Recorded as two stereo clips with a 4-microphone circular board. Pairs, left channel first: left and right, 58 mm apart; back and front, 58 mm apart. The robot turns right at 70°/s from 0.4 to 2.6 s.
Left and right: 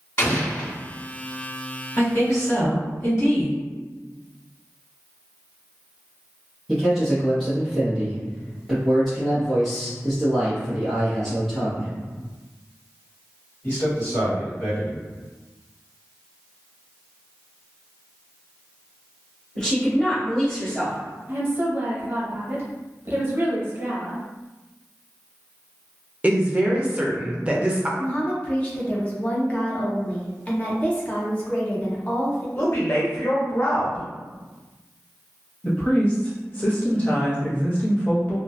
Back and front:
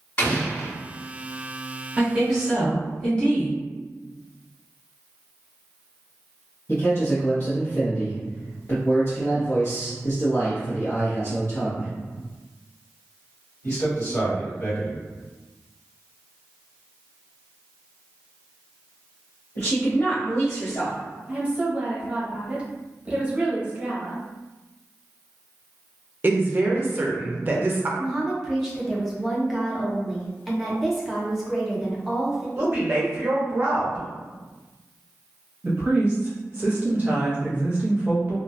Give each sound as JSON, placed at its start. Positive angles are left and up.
{"t": 0.2, "sound": "an explosion", "azimuth_deg": 130, "distance_m": 0.8}
{"t": 2.0, "sound": "a woman speaking", "azimuth_deg": 65, "distance_m": 1.2}
{"t": 6.7, "sound": "a man speaking", "azimuth_deg": -175, "distance_m": 0.9}
{"t": 13.6, "sound": "a man speaking", "azimuth_deg": 125, "distance_m": 1.7}
{"t": 19.6, "sound": "a woman speaking", "azimuth_deg": 165, "distance_m": 0.8}
{"t": 21.3, "sound": "a woman speaking", "azimuth_deg": -60, "distance_m": 0.9}
{"t": 26.2, "sound": "a woman speaking", "azimuth_deg": -35, "distance_m": 0.5}
{"t": 28.0, "sound": "a woman speaking", "azimuth_deg": 95, "distance_m": 0.6}
{"t": 32.6, "sound": "a woman speaking", "azimuth_deg": 50, "distance_m": 0.7}
{"t": 35.6, "sound": "a woman speaking", "azimuth_deg": 40, "distance_m": 0.9}